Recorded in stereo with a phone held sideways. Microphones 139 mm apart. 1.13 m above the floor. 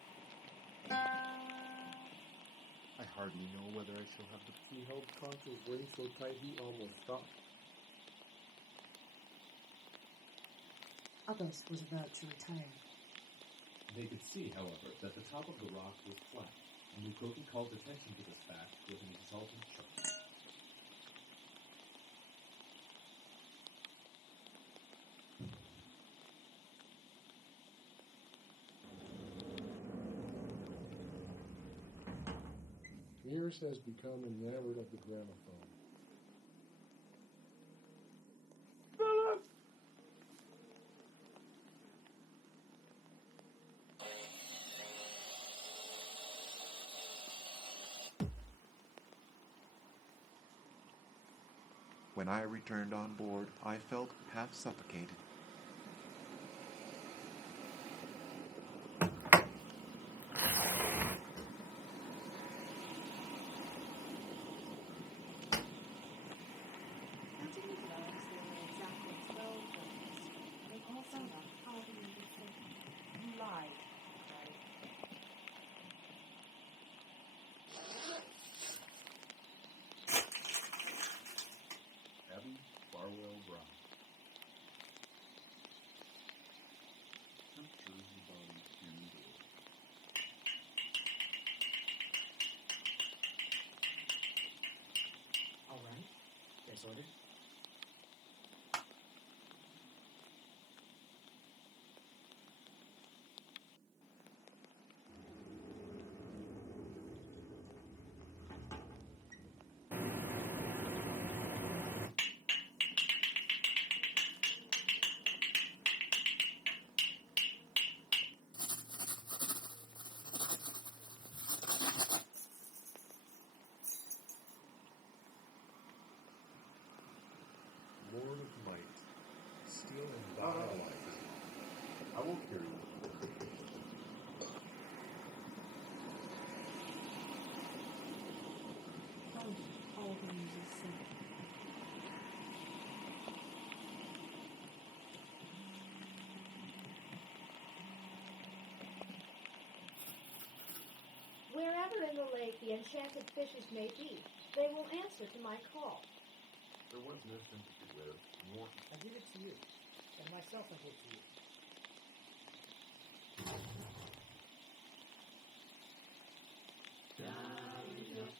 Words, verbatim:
I hardly know whether I shall have the... He held Concho's rein so tight he almost stopped. Athos was about to retire. They could see, however, that the top of the rock was flat, and Mukoki called attention to this fact with an exultant chirp. Ears has become enamored of the gramophone. Philip! When I returned on board, I felt half suffocated. Sorted. Lord of might, steel and dialite. I will carry you. Oh, all the music sing. Wherever in the lake the enchanted fishes may be, they will answer to my call. There was no sympathy there, nor... I give it to you, and myself I give to you.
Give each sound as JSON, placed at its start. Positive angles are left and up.
{"t": 0.9, "sound": "a guitar", "side_deg": 25, "distance_m": 1.2}
{"t": 3.0, "sound": "a man speaking", "side_deg": -30, "distance_m": 0.6}
{"t": 4.6, "sound": "a man speaking", "side_deg": 15, "distance_m": 0.8}
{"t": 11.3, "sound": "a woman speaking", "side_deg": 20, "distance_m": 1.0}
{"t": 13.9, "sound": "a man speaking", "side_deg": -25, "distance_m": 1.5}
{"t": 20.0, "sound": "a clink", "side_deg": 20, "distance_m": 0.5}
{"t": 25.4, "sound": "a cupboard door", "side_deg": -20, "distance_m": 1.7}
{"t": 28.8, "sound": "a sliding door", "side_deg": -20, "distance_m": 0.8}
{"t": 33.2, "sound": "a man speaking", "side_deg": 35, "distance_m": 1.1}
{"t": 39.0, "sound": "a shout", "side_deg": -10, "distance_m": 0.9}
{"t": 44.0, "sound": "sawing", "side_deg": -40, "distance_m": 0.8}
{"t": 48.2, "sound": "a thud", "side_deg": 0, "distance_m": 1.7}
{"t": 52.2, "sound": "a man speaking", "side_deg": -5, "distance_m": 0.6}
{"t": 59.0, "sound": "a sliding door", "side_deg": -15, "distance_m": 0.5}
{"t": 61.4, "sound": "a drawer", "side_deg": 25, "distance_m": 1.2}
{"t": 67.3, "sound": "a woman speaking", "side_deg": -20, "distance_m": 2.0}
{"t": 71.1, "sound": "a woman speaking", "side_deg": 10, "distance_m": 1.4}
{"t": 73.2, "sound": "a woman speaking", "side_deg": -15, "distance_m": 1.1}
{"t": 77.7, "sound": "a zipper", "side_deg": -35, "distance_m": 0.9}
{"t": 80.1, "sound": "crumpling", "side_deg": -20, "distance_m": 2.0}
{"t": 82.3, "sound": "a man speaking", "side_deg": -25, "distance_m": 1.0}
{"t": 87.5, "sound": "a man speaking", "side_deg": 5, "distance_m": 2.0}
{"t": 90.2, "sound": "a clap", "side_deg": 30, "distance_m": 1.5}
{"t": 95.7, "sound": "a man speaking", "side_deg": -30, "distance_m": 2.5}
{"t": 98.7, "sound": "crushing", "side_deg": 5, "distance_m": 1.7}
{"t": 105.1, "sound": "a sliding door", "side_deg": 20, "distance_m": 0.8}
{"t": 109.9, "sound": "a hiss", "side_deg": -15, "distance_m": 1.1}
{"t": 112.2, "sound": "a clap", "side_deg": 10, "distance_m": 1.5}
{"t": 118.5, "sound": "writing", "side_deg": 30, "distance_m": 0.5}
{"t": 122.3, "sound": "keys jangling", "side_deg": -50, "distance_m": 1.3}
{"t": 128.0, "sound": "a man speaking", "side_deg": 80, "distance_m": 0.7}
{"t": 130.4, "sound": "a man speaking", "side_deg": -20, "distance_m": 1.7}
{"t": 132.9, "sound": "tapping", "side_deg": 5, "distance_m": 2.0}
{"t": 134.4, "sound": "a cowbell", "side_deg": -40, "distance_m": 1.1}
{"t": 139.3, "sound": "a woman speaking", "side_deg": 0, "distance_m": 1.1}
{"t": 145.5, "sound": "a phone buzzing", "side_deg": 15, "distance_m": 0.9}
{"t": 149.9, "sound": "writing", "side_deg": 10, "distance_m": 1.4}
{"t": 151.5, "sound": "a woman speaking", "side_deg": 35, "distance_m": 0.8}
{"t": 156.9, "sound": "a man speaking", "side_deg": -15, "distance_m": 1.8}
{"t": 158.9, "sound": "a man speaking", "side_deg": -60, "distance_m": 1.0}
{"t": 163.4, "sound": "an explosion", "side_deg": -30, "distance_m": 3.0}
{"t": 167.2, "sound": "singing", "side_deg": 10, "distance_m": 0.6}